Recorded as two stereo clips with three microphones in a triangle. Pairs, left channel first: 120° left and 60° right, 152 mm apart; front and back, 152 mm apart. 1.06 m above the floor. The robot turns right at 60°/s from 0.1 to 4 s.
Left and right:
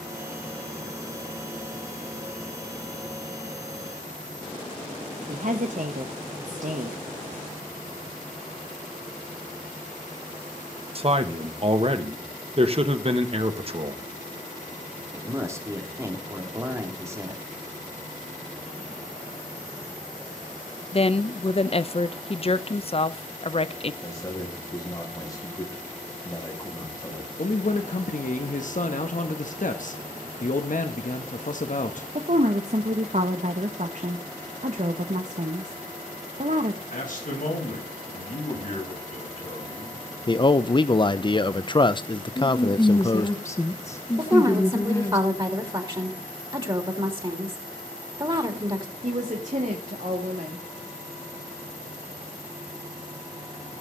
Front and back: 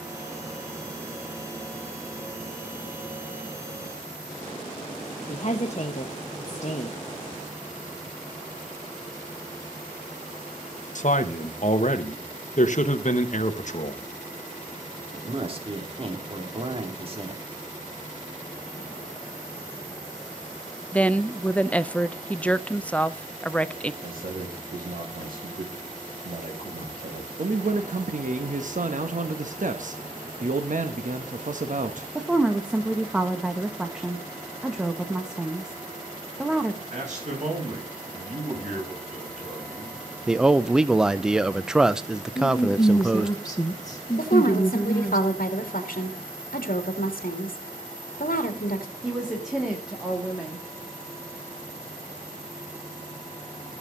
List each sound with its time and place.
5.3 s a woman speaking: 35° right, 1.0 m
10.9 s a man speaking: 20° right, 1.2 m
15.1 s a man speaking: 130° right, 2.5 m
20.9 s a woman speaking: 80° left, 0.6 m
24.0 s a man speaking: 175° right, 5.5 m
27.4 s a man speaking: 150° left, 1.0 m
32.1 s a woman speaking: 95° right, 0.9 m
36.9 s a man speaking: 145° left, 7.5 m
40.3 s a man speaking: 95° left, 0.6 m
42.4 s a woman speaking: 55° left, 1.0 m
44.2 s a woman speaking: 5° right, 1.9 m
49.0 s a woman speaking: 95° right, 2 m